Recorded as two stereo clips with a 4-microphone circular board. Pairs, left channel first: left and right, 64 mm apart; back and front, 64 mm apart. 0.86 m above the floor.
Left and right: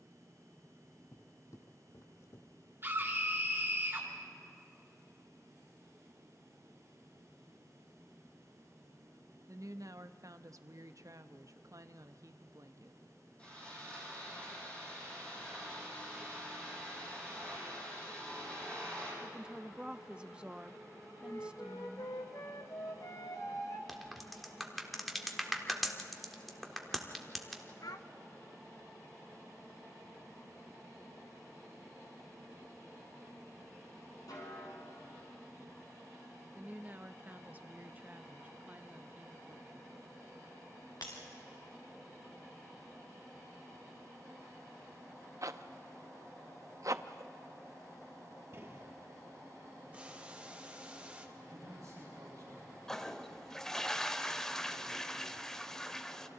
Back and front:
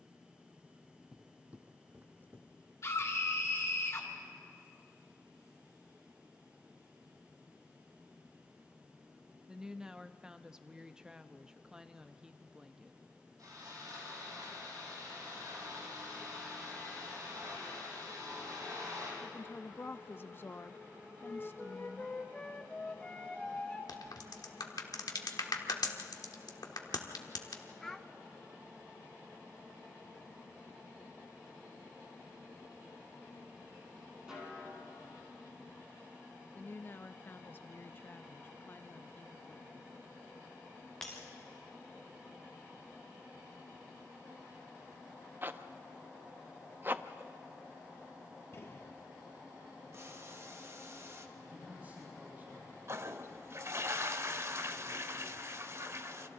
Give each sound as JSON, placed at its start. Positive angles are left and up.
{"t": 1.1, "sound": "footsteps", "azimuth_deg": 75, "distance_m": 1.4}
{"t": 2.8, "sound": "a scream", "azimuth_deg": -140, "distance_m": 2.5}
{"t": 9.5, "sound": "a woman speaking", "azimuth_deg": -75, "distance_m": 0.7}
{"t": 13.4, "sound": "sawing", "azimuth_deg": 15, "distance_m": 9.5}
{"t": 19.2, "sound": "a woman speaking", "azimuth_deg": -155, "distance_m": 0.6}
{"t": 21.2, "sound": "a flute", "azimuth_deg": 110, "distance_m": 1.5}
{"t": 23.9, "sound": "a crack", "azimuth_deg": 180, "distance_m": 1.3}
{"t": 27.8, "sound": "a child speaking", "azimuth_deg": 95, "distance_m": 0.9}
{"t": 34.3, "sound": "a snare drum", "azimuth_deg": 80, "distance_m": 7.0}
{"t": 36.5, "sound": "a woman speaking", "azimuth_deg": -140, "distance_m": 0.7}
{"t": 41.0, "sound": "breaking glass", "azimuth_deg": 100, "distance_m": 3.5}
{"t": 45.4, "sound": "a zipper", "azimuth_deg": -55, "distance_m": 0.5}
{"t": 48.5, "sound": "a gunshot", "azimuth_deg": -135, "distance_m": 1.6}
{"t": 49.9, "sound": "boiling", "azimuth_deg": -25, "distance_m": 1.1}
{"t": 51.4, "sound": "a man speaking", "azimuth_deg": -65, "distance_m": 8.0}
{"t": 52.9, "sound": "a toilet flushing", "azimuth_deg": 10, "distance_m": 0.7}